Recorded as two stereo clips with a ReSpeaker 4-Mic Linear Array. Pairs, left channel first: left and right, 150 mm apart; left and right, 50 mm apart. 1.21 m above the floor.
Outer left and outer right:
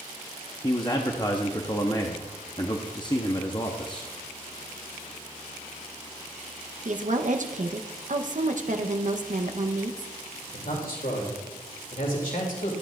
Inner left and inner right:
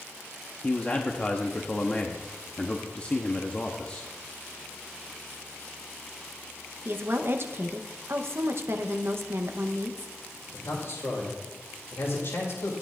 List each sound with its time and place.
0.6 s a man speaking: 30° left (ahead or behind), 0.7 m
6.8 s a woman speaking: 60° right (ahead or behind), 0.8 m
10.5 s a man speaking: 65° left (ahead or behind), 2.5 m